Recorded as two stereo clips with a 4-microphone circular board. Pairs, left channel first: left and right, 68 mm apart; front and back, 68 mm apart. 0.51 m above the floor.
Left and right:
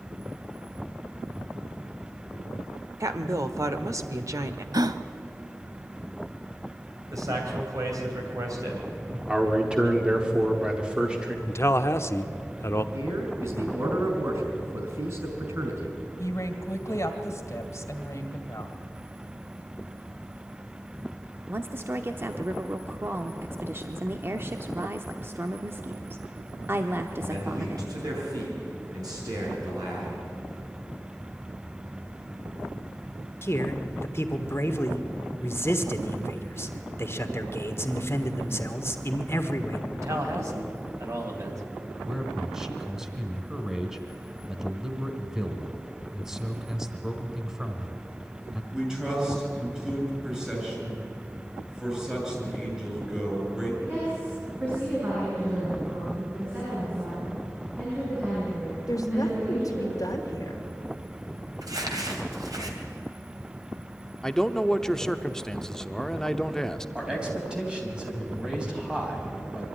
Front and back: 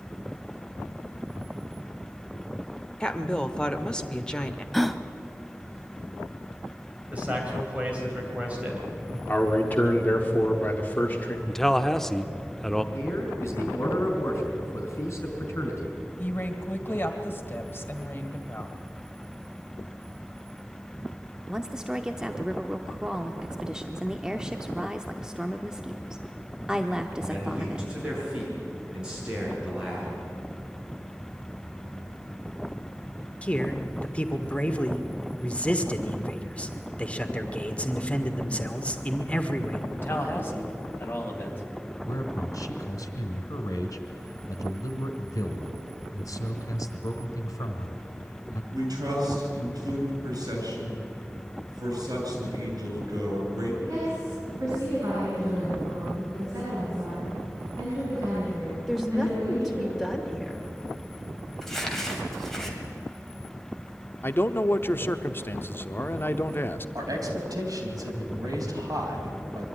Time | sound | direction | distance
3.0 | a woman speaking | 75° right | 1.2 m
4.7 | a gasp | 90° right | 0.7 m
7.1 | a man speaking | 110° right | 3.5 m
9.3 | a man speaking | 30° right | 1.4 m
11.5 | a man speaking | 80° left | 0.8 m
12.9 | a man speaking | 50° right | 5.5 m
16.2 | a woman speaking | 50° left | 2 m
21.5 | a woman speaking | 105° right | 0.8 m
27.2 | a man speaking | 105° right | 7.5 m
33.4 | a man speaking | 60° left | 1.5 m
39.9 | a man speaking | 55° right | 3 m
42.1 | a man speaking | 10° right | 2.5 m
48.7 | a man speaking | 170° right | 7.5 m
53.8 | a woman speaking | 145° right | 7.5 m
58.9 | a woman speaking | 85° left | 1.8 m
61.6 | crumpling | 85° right | 3 m
64.2 | a man speaking | 15° left | 0.8 m
67.0 | a man speaking | 165° right | 4 m